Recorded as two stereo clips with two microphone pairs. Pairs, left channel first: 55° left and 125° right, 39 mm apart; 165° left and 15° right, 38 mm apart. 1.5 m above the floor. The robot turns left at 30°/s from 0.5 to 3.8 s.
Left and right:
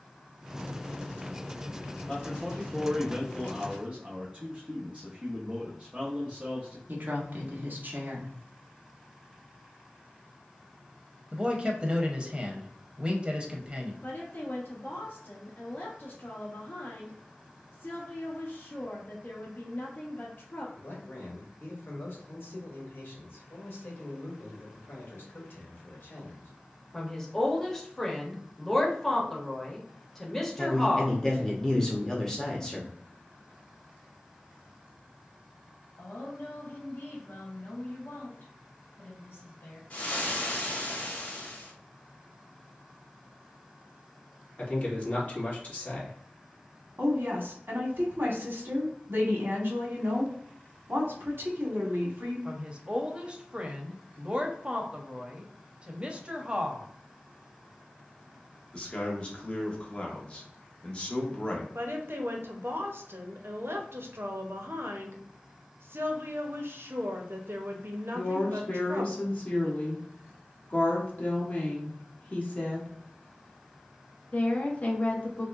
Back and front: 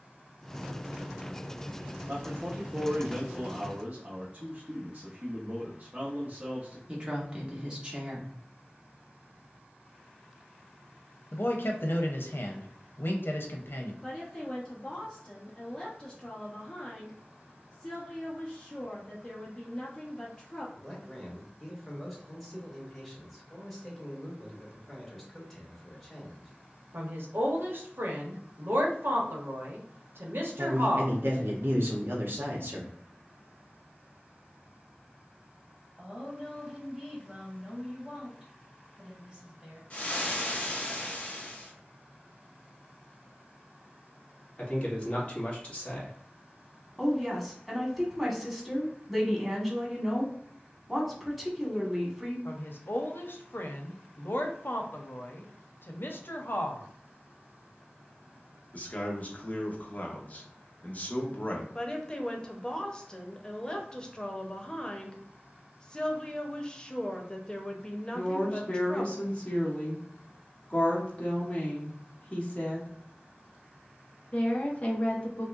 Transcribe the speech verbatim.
After twenty-four eventful hours, our two students of human motives found themselves to He dropped into his chair. The boy kept the note in his hand, winked at his companion. But if they went to Boston and left Estrella behind, Sylvia was sure that there would be nothing but trouble. Like Graham, either from most unstable impatience or mistaking the movement of the proprietor's coattail for a challenge. From his oldest friend, Lord Fauntleroy, to Mister Hall. Any definite news from the other side, sir? Oh, no, indeed, Mum. No, you won't. Put in Missus Bear. I think it is not too much to say. Oh, yes, and I think my sister, Lady Angela, you know, wants particularly free... From his oldest friend, Lord Fauntleroy, to Mister Hall. The sky was clear of clouds, and so bright. But if they went to Boston and left Estrella behind, Sylvia was sure that there would be nothing Yours but very trouble. Sincerely, Garth Dalmain, he said. There they read the book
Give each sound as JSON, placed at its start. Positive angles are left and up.
{"t": 2.1, "sound": "a man speaking", "azimuth_deg": -10, "distance_m": 0.9}
{"t": 6.9, "sound": "a woman speaking", "azimuth_deg": -80, "distance_m": 1.1}
{"t": 11.3, "sound": "a man speaking", "azimuth_deg": 175, "distance_m": 0.8}
{"t": 14.0, "sound": "a woman speaking", "azimuth_deg": 100, "distance_m": 1.3}
{"t": 20.8, "sound": "a man speaking", "azimuth_deg": 85, "distance_m": 1.5}
{"t": 26.9, "sound": "a woman speaking", "azimuth_deg": -20, "distance_m": 1.0}
{"t": 30.6, "sound": "a man speaking", "azimuth_deg": -15, "distance_m": 0.9}
{"t": 36.0, "sound": "a woman speaking", "azimuth_deg": 65, "distance_m": 1.2}
{"t": 39.9, "sound": "frying", "azimuth_deg": 110, "distance_m": 0.9}
{"t": 44.6, "sound": "a man speaking", "azimuth_deg": 110, "distance_m": 1.6}
{"t": 47.0, "sound": "a woman speaking", "azimuth_deg": -100, "distance_m": 1.5}
{"t": 52.5, "sound": "a woman speaking", "azimuth_deg": 180, "distance_m": 0.8}
{"t": 58.7, "sound": "a man speaking", "azimuth_deg": 120, "distance_m": 1.1}
{"t": 61.8, "sound": "a woman speaking", "azimuth_deg": -130, "distance_m": 0.8}
{"t": 68.1, "sound": "a woman speaking", "azimuth_deg": 110, "distance_m": 1.4}
{"t": 74.3, "sound": "a woman speaking", "azimuth_deg": 115, "distance_m": 0.8}